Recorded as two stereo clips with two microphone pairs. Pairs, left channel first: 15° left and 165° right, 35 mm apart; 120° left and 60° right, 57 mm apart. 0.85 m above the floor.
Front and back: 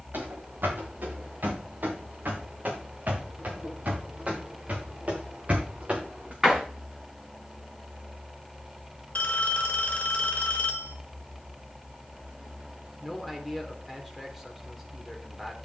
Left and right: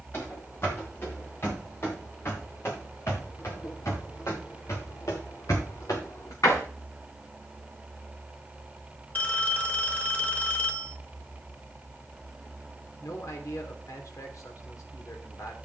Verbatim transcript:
No idea of abstract substance either in that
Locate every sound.
0.1 s running footsteps: 170° left, 7 m; by 6.3 s 135° left, 4.5 m
6.4 s a door slam: 115° left, 6.5 m
9.2 s a phone ringing: 60° left, 1.6 m
13.0 s a man speaking: 110° left, 3 m